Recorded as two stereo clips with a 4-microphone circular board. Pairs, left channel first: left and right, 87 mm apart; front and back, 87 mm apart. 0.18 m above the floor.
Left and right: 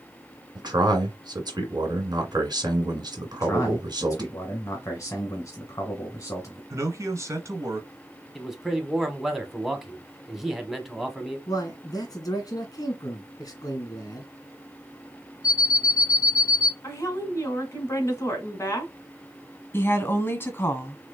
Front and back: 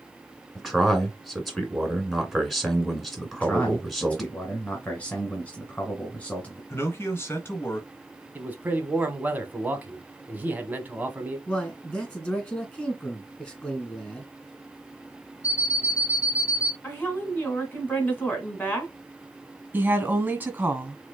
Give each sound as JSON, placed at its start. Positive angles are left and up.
{"t": 0.6, "sound": "a man speaking", "azimuth_deg": -90, "distance_m": 1.7}
{"t": 3.3, "sound": "a man speaking", "azimuth_deg": 65, "distance_m": 1.4}
{"t": 6.7, "sound": "a man speaking", "azimuth_deg": -50, "distance_m": 1.4}
{"t": 8.3, "sound": "a man speaking", "azimuth_deg": -165, "distance_m": 1.0}
{"t": 11.5, "sound": "a man speaking", "azimuth_deg": 65, "distance_m": 2.5}
{"t": 15.4, "sound": "an alarm clock", "azimuth_deg": 50, "distance_m": 1.8}
{"t": 16.8, "sound": "a woman speaking", "azimuth_deg": 55, "distance_m": 1.7}
{"t": 19.7, "sound": "a woman speaking", "azimuth_deg": 130, "distance_m": 1.1}